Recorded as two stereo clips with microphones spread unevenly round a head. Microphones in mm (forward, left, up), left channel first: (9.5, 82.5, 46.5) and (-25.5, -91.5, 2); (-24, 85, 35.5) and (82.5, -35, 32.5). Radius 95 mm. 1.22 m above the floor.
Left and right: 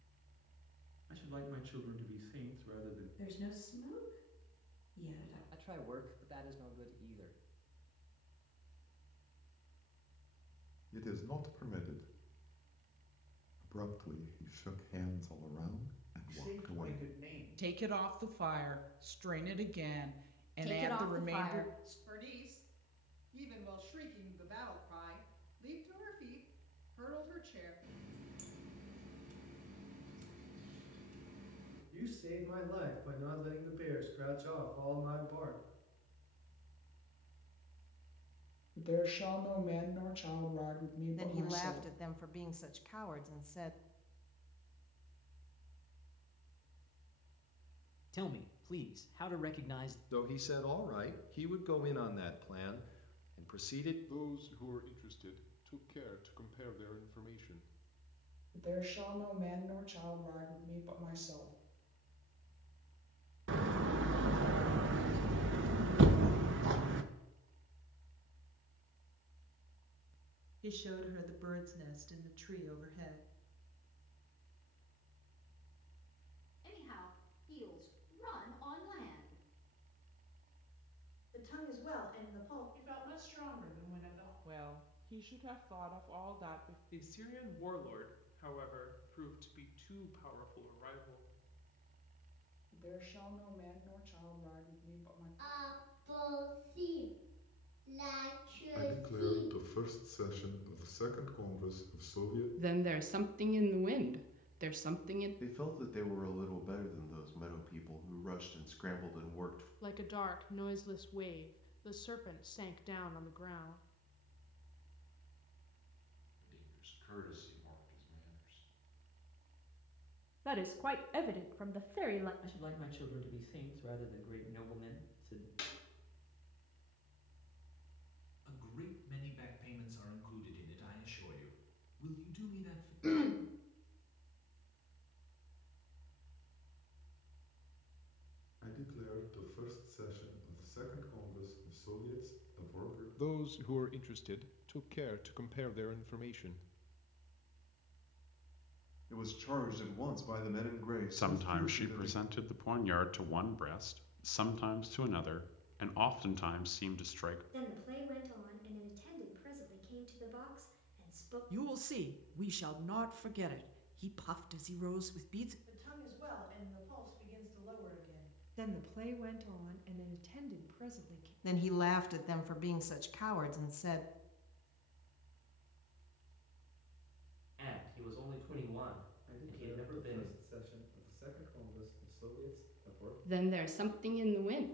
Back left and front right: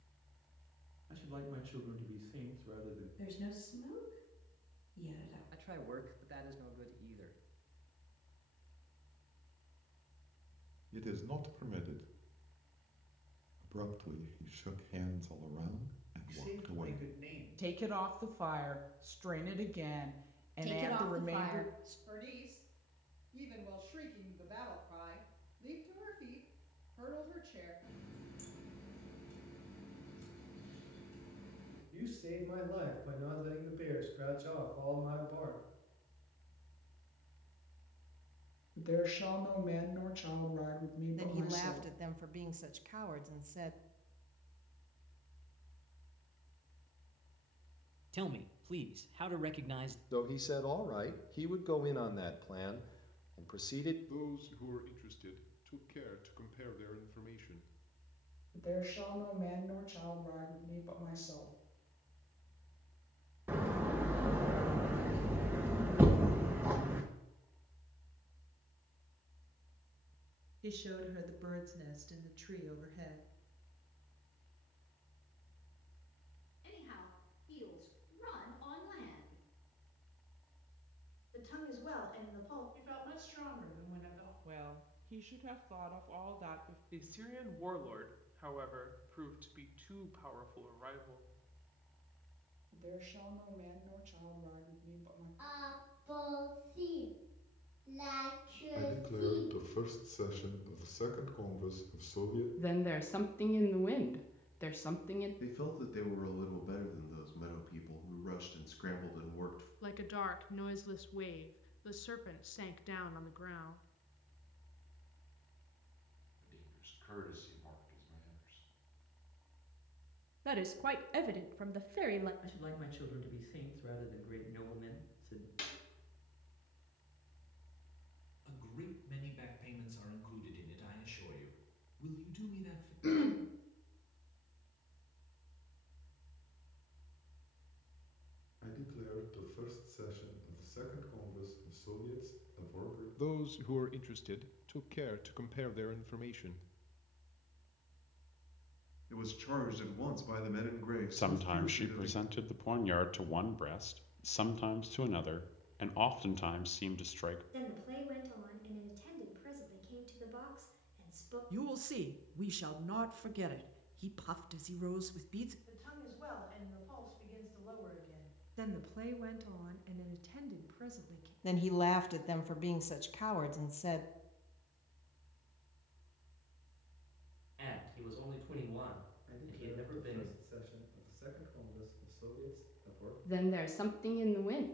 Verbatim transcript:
I should like my children to be saints rather than. There's no smoke? Yeah. I try work, but that is no good either. It is not permitted. Abruptly, he shook hands all around and You walked away. My good name. Take it off the fire, strain it again, and Take add the remainder. Bernice, even while shrieking the battle cry, leaped to her feet, hurdled her chair. You saved my life by not letting the bear scratch off all my bark. There shall no man nor child ride with me but myself. Then he laughed at them for being such cowards and said, Tell me, please, how to recognize. So he said all right, he would go in on that plan, and proceeded. Those who were interested took care to compare their information. There shall no man nor child ride with me but myself. He showed her the bird's nest in the tree overhead. Anyhow, eels run on land. The tongue as well, and in the pulp. He felt much stronger than when at the. Well, he should have thought of all that before. The Syrian warlord, however, proved to be too powerful a rival. There shall no man nor child ride with me but my. I declare the first session of the Second Congress of Soviet. Then there's something in the wind. There's something in. They felt that they were a little better than those meadow people who rushed and scrambled and worked. Like a dark, noiseless wave, the serpent sank down on the ground. Dangerous courtesy marked his manners. That is quite evident from the fairy light. I should like my children to be saints rather than great noblemen, said. A great many back payments are included in it, I assure you. Will you do me that favor? I declare the first session of the Second Congress of Soviets of Workers. Those who were interested took care to compare their information. It was charged at once by the men in gray. Sometimes she presented the poignard to one breast, sometimes to another, and oftentimes seemed to strike. Then the play went on, and an attendant presently came to the box and spoke. You will see, we shall not forget it. He puffed as he rose with beads. The tongue as well, and the pulse begins to lower again. Then the play went on, and an attendant presently came. Then he laughed at them for being such cowards and said, And he was only twenty-one. And he had never been. First session of the Second Congress of Soviets of Work. Then there's something in the wind.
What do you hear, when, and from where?
1.1 s a man speaking: 110° right, 2 m
3.2 s a woman speaking: 105° left, 5.5 m
5.5 s a man speaking: 40° right, 1.2 m
10.9 s a man speaking: straight ahead, 1.1 m
16.2 s a man speaking: 35° right, 2.5 m
17.6 s a woman speaking: 125° right, 0.9 m
20.6 s a woman speaking: 10° right, 1.6 m
22.1 s a woman speaking: 115° right, 2 m
27.8 s a running tap: 150° right, 1.7 m
31.9 s a man speaking: 90° right, 3 m
38.8 s a woman speaking: 140° left, 1.9 m
41.2 s a woman speaking: 10° right, 0.8 m
48.1 s a man speaking: 10° left, 0.6 m
50.1 s a man speaking: 65° left, 0.9 m
54.1 s a man speaking: 150° left, 1.0 m
58.5 s a woman speaking: 155° right, 3 m
63.5 s a door slam: 130° right, 0.7 m
70.6 s a woman speaking: 85° right, 1.3 m
76.6 s a woman speaking: 150° left, 1.9 m
81.3 s a woman speaking: 120° left, 4.5 m
82.7 s a woman speaking: 60° right, 5 m
84.5 s a woman speaking: 65° right, 0.7 m
86.9 s a woman speaking: 30° left, 1.4 m
92.7 s a woman speaking: 5° right, 2 m
95.4 s singing: 130° right, 5 m
98.8 s a man speaking: 90° left, 1.9 m
102.6 s a woman speaking: 150° right, 0.8 m
105.4 s a man speaking: 165° left, 1.1 m
109.8 s a woman speaking: 145° left, 0.6 m
116.4 s a man speaking: 55° left, 4.5 m
120.5 s a woman speaking: 25° right, 0.8 m
122.4 s a man speaking: 145° left, 2.5 m
125.6 s a snare drum: 100° left, 3 m
128.4 s a man speaking: 95° left, 3 m
133.0 s throat clearing: 155° left, 1.3 m
138.6 s a man speaking: 105° left, 3 m
143.2 s a man speaking: 135° left, 0.5 m
149.1 s a man speaking: 150° left, 1.3 m
151.2 s a man speaking: 80° left, 0.6 m
157.5 s a woman speaking: 70° right, 2.5 m
161.5 s a woman speaking: 75° right, 0.6 m
165.7 s a woman speaking: 145° right, 4.5 m
168.6 s a woman speaking: 55° right, 1.1 m
171.4 s a woman speaking: 80° left, 1.0 m
177.6 s a man speaking: 80° right, 5 m
179.3 s a man speaking: 55° right, 4.5 m
183.2 s a woman speaking: 155° right, 1.0 m